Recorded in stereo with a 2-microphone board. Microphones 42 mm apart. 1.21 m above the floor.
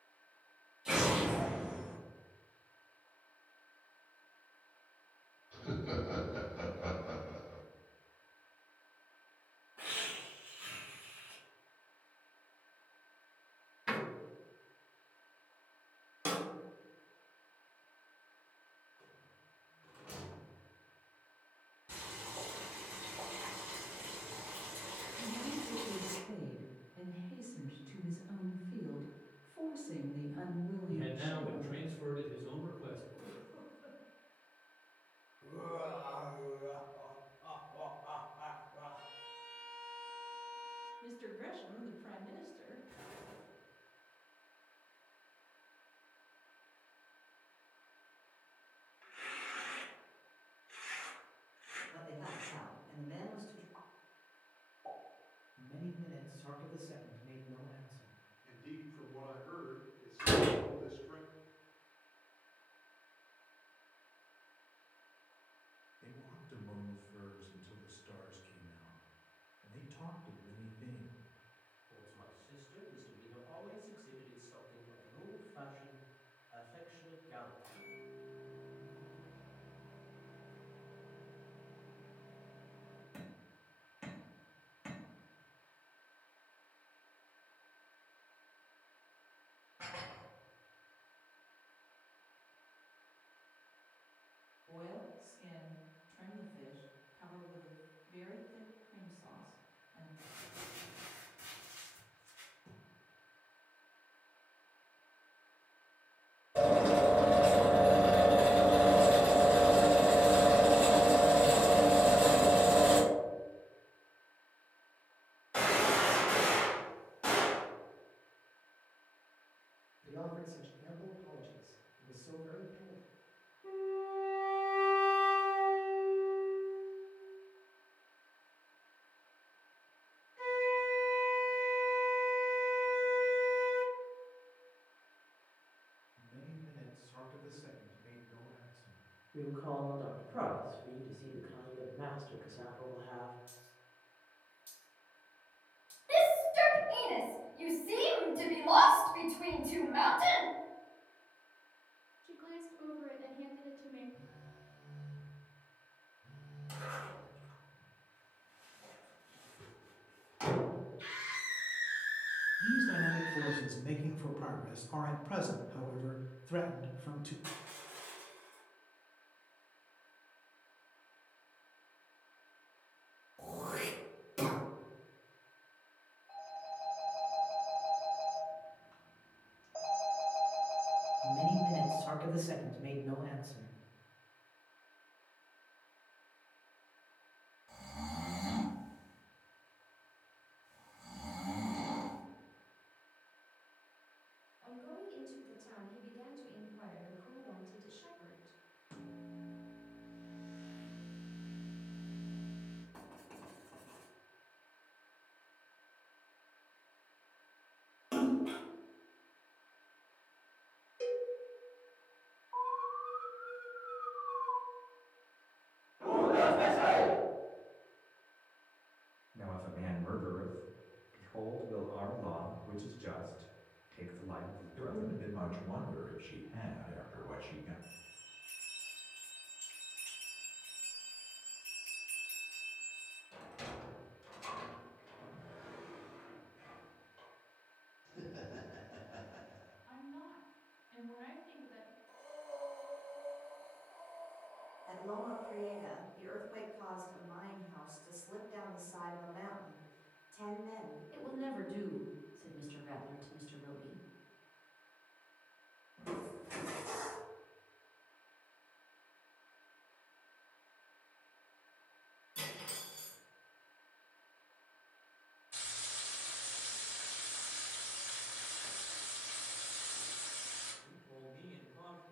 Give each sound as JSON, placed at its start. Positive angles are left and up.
{"t": 0.8, "sound": "an explosion", "side_deg": -15, "distance_m": 0.6}
{"t": 5.5, "sound": "laughter", "side_deg": -45, "distance_m": 1.7}
{"t": 9.8, "sound": "laughter", "side_deg": -50, "distance_m": 1.9}
{"t": 13.9, "sound": "a door slam", "side_deg": -15, "distance_m": 1.0}
{"t": 16.2, "sound": "a snare drum", "side_deg": -60, "distance_m": 0.5}
{"t": 19.0, "sound": "a rattle", "side_deg": -50, "distance_m": 0.7}
{"t": 21.9, "sound": "boiling", "side_deg": -60, "distance_m": 1.5}
{"t": 25.2, "sound": "a woman speaking", "side_deg": -75, "distance_m": 1.4}
{"t": 30.9, "sound": "a man speaking", "side_deg": -45, "distance_m": 1.7}
{"t": 33.1, "sound": "a giggle", "side_deg": -40, "distance_m": 1.4}
{"t": 35.4, "sound": "laughter", "side_deg": 50, "distance_m": 0.9}
{"t": 39.0, "sound": "a violin", "side_deg": 15, "distance_m": 0.8}
{"t": 41.0, "sound": "a woman speaking", "side_deg": -10, "distance_m": 0.8}
{"t": 42.9, "sound": "an explosion", "side_deg": -60, "distance_m": 1.2}
{"t": 49.0, "sound": "tearing paper", "side_deg": 20, "distance_m": 0.6}
{"t": 51.9, "sound": "a man speaking", "side_deg": -55, "distance_m": 1.5}
{"t": 53.7, "sound": "a pop", "side_deg": -40, "distance_m": 1.6}
{"t": 55.6, "sound": "a man speaking", "side_deg": -35, "distance_m": 1.4}
{"t": 58.4, "sound": "a man speaking", "side_deg": 25, "distance_m": 0.9}
{"t": 60.2, "sound": "a door slam", "side_deg": -55, "distance_m": 1.7}
{"t": 66.0, "sound": "a man speaking", "side_deg": 60, "distance_m": 0.5}
{"t": 71.9, "sound": "a man speaking", "side_deg": -65, "distance_m": 1.5}
{"t": 77.6, "sound": "a microwave", "side_deg": -70, "distance_m": 1.5}
{"t": 83.1, "sound": "hammering", "side_deg": 5, "distance_m": 0.8}
{"t": 89.8, "sound": "dishes clattering", "side_deg": -70, "distance_m": 1.0}
{"t": 94.7, "sound": "a woman speaking", "side_deg": -80, "distance_m": 1.5}
{"t": 100.2, "sound": "crumpling", "side_deg": -75, "distance_m": 0.9}
{"t": 106.5, "sound": "a drill", "side_deg": -50, "distance_m": 1.7}
{"t": 115.5, "sound": "a gunshot", "side_deg": 30, "distance_m": 1.0}
{"t": 120.0, "sound": "a man speaking", "side_deg": -75, "distance_m": 1.1}
{"t": 123.6, "sound": "a flute", "side_deg": 45, "distance_m": 0.7}
{"t": 130.4, "sound": "a flute", "side_deg": 25, "distance_m": 1.0}
{"t": 136.2, "sound": "a man speaking", "side_deg": -25, "distance_m": 1.0}
{"t": 139.3, "sound": "a woman speaking", "side_deg": -75, "distance_m": 0.7}
{"t": 143.5, "sound": "a dropped coin", "side_deg": -45, "distance_m": 1.7}
{"t": 146.1, "sound": "a shout", "side_deg": -55, "distance_m": 1.7}
{"t": 152.2, "sound": "a woman speaking", "side_deg": -75, "distance_m": 0.6}
{"t": 154.1, "sound": "a phone buzzing", "side_deg": -35, "distance_m": 1.2}
{"t": 156.7, "sound": "a zipper", "side_deg": -35, "distance_m": 1.7}
{"t": 161.0, "sound": "a scream", "side_deg": -55, "distance_m": 1.3}
{"t": 162.6, "sound": "a man speaking", "side_deg": 30, "distance_m": 0.5}
{"t": 167.4, "sound": "crushing", "side_deg": -55, "distance_m": 0.8}
{"t": 173.4, "sound": "throat clearing", "side_deg": -5, "distance_m": 0.9}
{"t": 176.3, "sound": "a phone ringing", "side_deg": -50, "distance_m": 0.9}
{"t": 181.2, "sound": "a man speaking", "side_deg": -60, "distance_m": 1.6}
{"t": 187.7, "sound": "snoring", "side_deg": -5, "distance_m": 0.6}
{"t": 194.6, "sound": "a woman speaking", "side_deg": 20, "distance_m": 1.2}
{"t": 198.9, "sound": "a microwave", "side_deg": 40, "distance_m": 0.9}
{"t": 202.9, "sound": "writing", "side_deg": -35, "distance_m": 1.2}
{"t": 208.1, "sound": "a splash", "side_deg": -10, "distance_m": 0.6}
{"t": 211.0, "sound": "a cowbell", "side_deg": 45, "distance_m": 0.6}
{"t": 212.5, "sound": "an alarm", "side_deg": -35, "distance_m": 0.6}
{"t": 216.0, "sound": "a shout", "side_deg": -75, "distance_m": 1.1}
{"t": 219.3, "sound": "a man speaking", "side_deg": -35, "distance_m": 0.9}
{"t": 224.8, "sound": "a man speaking", "side_deg": -55, "distance_m": 1.6}
{"t": 227.8, "sound": "a bell", "side_deg": -70, "distance_m": 1.2}
{"t": 233.3, "sound": "a sliding door", "side_deg": 0, "distance_m": 1.0}
{"t": 238.1, "sound": "laughter", "side_deg": -75, "distance_m": 0.8}
{"t": 239.9, "sound": "a woman speaking", "side_deg": -15, "distance_m": 1.2}
{"t": 242.1, "sound": "breathing", "side_deg": 60, "distance_m": 0.8}
{"t": 244.9, "sound": "a woman speaking", "side_deg": -60, "distance_m": 1.7}
{"t": 251.1, "sound": "a woman speaking", "side_deg": -45, "distance_m": 1.6}
{"t": 256.0, "sound": "crushing", "side_deg": -75, "distance_m": 1.2}
{"t": 262.4, "sound": "cutlery clinking", "side_deg": 30, "distance_m": 1.1}
{"t": 265.5, "sound": "frying", "side_deg": -50, "distance_m": 1.5}
{"t": 270.8, "sound": "a man speaking", "side_deg": 20, "distance_m": 0.7}